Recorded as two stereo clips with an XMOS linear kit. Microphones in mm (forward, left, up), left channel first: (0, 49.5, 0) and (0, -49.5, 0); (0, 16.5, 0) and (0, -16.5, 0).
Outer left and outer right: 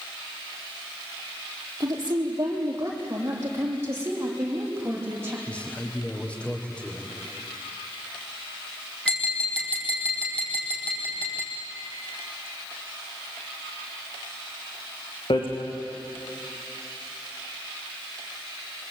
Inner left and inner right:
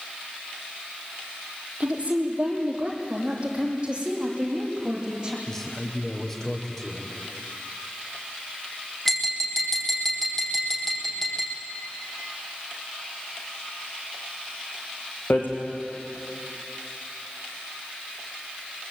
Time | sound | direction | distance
1.8 | a woman speaking | 40° right (ahead or behind) | 6 m
5.5 | a man speaking | 15° left (ahead or behind) | 5.5 m
9.1 | tapping | 15° left (ahead or behind) | 6 m
15.3 | hammering | 65° left (ahead or behind) | 5.5 m